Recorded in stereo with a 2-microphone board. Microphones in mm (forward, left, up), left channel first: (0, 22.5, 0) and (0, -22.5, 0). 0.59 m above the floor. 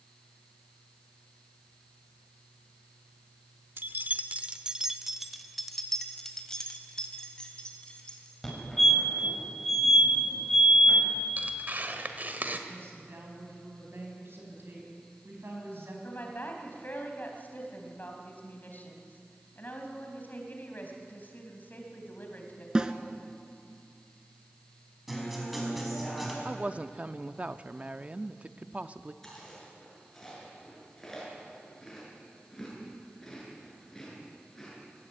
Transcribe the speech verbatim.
Listen, downloading all the Thank You sympathy we found was uh, for my back. It fairly got stiff as a Valkyrie's munition, and I was willing to take any risk to see them safely delivered to the factory. I wasn't coming without her, Marion, if it could possibly...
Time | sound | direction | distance
3.8 | keys jangling | 55° right (ahead or behind) | 0.9 m
8.4 | a fire alarm | 5° left (ahead or behind) | 6 m
11.4 | tearing paper | 40° right (ahead or behind) | 1.7 m
12.7 | a woman speaking | 55° right (ahead or behind) | 5 m
16.0 | a woman speaking | 40° left (ahead or behind) | 3.5 m
22.8 | a snare drum | 20° right (ahead or behind) | 1.2 m
25.1 | a guitar | 5° right (ahead or behind) | 5 m
26.4 | a woman speaking | 30° right (ahead or behind) | 0.7 m
29.2 | chewing | 5° left (ahead or behind) | 8 m